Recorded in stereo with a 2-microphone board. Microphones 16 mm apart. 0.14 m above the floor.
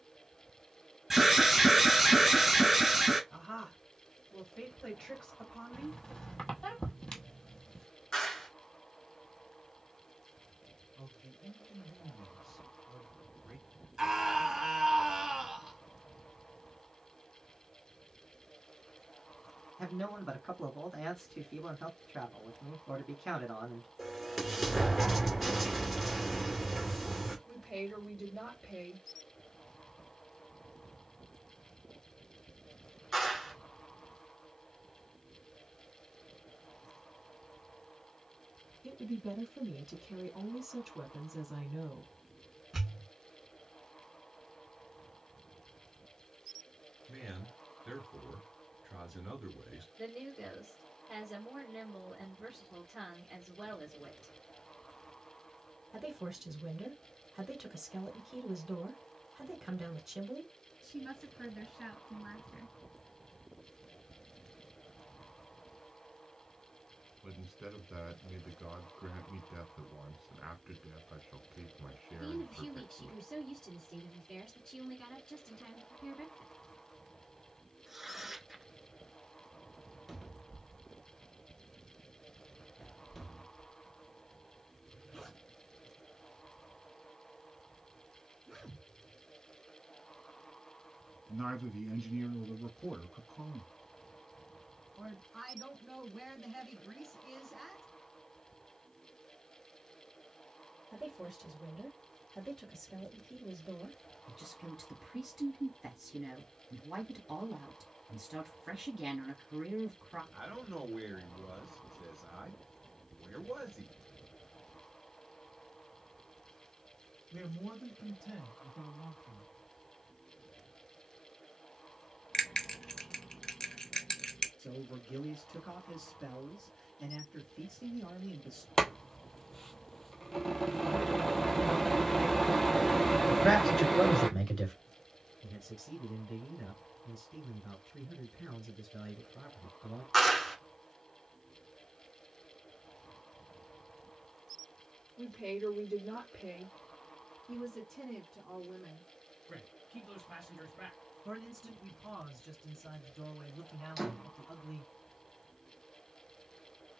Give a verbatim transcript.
Aha! Will fate play tricks upon me? Of the inconvenience of breaking. Ah! Have no one but a couple of old aunts too feeble in health to travel with me, or to be counted on, and... We paid or we did not pay. It would be better for me to carry only such weapons as I know. Man, therefore, tries in other ways. The new ghost has a more nimble and versatile tongue as well as wit. Had they forced his window? Had they took a skeleton key to his door? Had they come down the chimbley? She must have heard their shouts and laughter. But instead of that, may the gods grant me death at once, and after death I shall take my share. At the end of a few weeks, she grew so used to this state of affairs that she only got up just in time to prepare breakfast. Neither the engineer nor the reporter could call me. Or I don't know where the heavy grease is at? Had they forced his window? Had they took a skeleton key to his door? You just go to the priest and confess, you know, and wipe it all out, and start fresh again on a career of crime. I don't know where he was, says I. Where was he? We are more than content with our lot here. So Vergilius took off his spells, and after feasting the army and bestowing... Perhaps it's your clothes that make a difference. He had succeeded in digging up and stealing about three hundred pounds of this valuable property, belonging... We paid or we did not pay. He was attentive to all women. Greg, keep those passengers back. For an instant we paused just inside the doorway, looking out at the ugly...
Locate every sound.
1.1 s an alarm: 10° right (ahead or behind), 2.5 m
3.3 s a woman speaking: 45° left (ahead or behind), 2 m
5.7 s a squeak: 60° left (ahead or behind), 1.1 m
8.1 s a clap: 45° left (ahead or behind), 1.8 m
11.0 s a woman speaking: 15° left (ahead or behind), 1.3 m
14.0 s a scream: 15° right (ahead or behind), 1.1 m
19.8 s a man speaking: 20° left (ahead or behind), 1.0 m
24.0 s an explosion: centre (ahead or behind), 2 m
27.5 s a woman speaking: 20° left (ahead or behind), 2 m
33.1 s a clap: 5° left (ahead or behind), 2 m
38.8 s a woman speaking: 10° right (ahead or behind), 1.1 m
42.7 s a pop: centre (ahead or behind), 1.4 m
47.1 s a man speaking: centre (ahead or behind), 2 m
50.0 s a woman speaking: 5° right (ahead or behind), 2.0 m
55.9 s a woman speaking: 10° right (ahead or behind), 1.1 m
60.8 s a woman speaking: 5° right (ahead or behind), 1.8 m
67.2 s a man speaking: 15° right (ahead or behind), 1.0 m
72.1 s a woman speaking: 40° left (ahead or behind), 1.9 m
77.9 s tearing paper: 10° right (ahead or behind), 0.6 m
80.1 s a cupboard door: 15° left (ahead or behind), 1.2 m
84.7 s a zipper: 25° left (ahead or behind), 1.5 m
91.3 s a man speaking: 5° right (ahead or behind), 1.1 m
95.0 s a woman speaking: 5° left (ahead or behind), 1.8 m
100.9 s a woman speaking: 25° left (ahead or behind), 2 m
104.3 s a woman speaking: 5° left (ahead or behind), 2.5 m
110.3 s a man speaking: 5° right (ahead or behind), 1.6 m
117.3 s a man speaking: 35° left (ahead or behind), 2 m
122.3 s a bell: 45° left (ahead or behind), 0.5 m
124.6 s a man speaking: 35° left (ahead or behind), 1.3 m
128.8 s boiling: 20° left (ahead or behind), 1.0 m
133.3 s a man speaking: 35° left (ahead or behind), 2.0 m
135.4 s a man speaking: 20° left (ahead or behind), 1.5 m
140.1 s a clap: 10° left (ahead or behind), 0.9 m
145.2 s a woman speaking: 15° left (ahead or behind), 2 m
147.5 s a woman speaking: 20° left (ahead or behind), 1.2 m
149.5 s a man speaking: 45° left (ahead or behind), 2.5 m
151.2 s a man speaking: 20° left (ahead or behind), 1.4 m
154.0 s a door slam: 10° left (ahead or behind), 1.5 m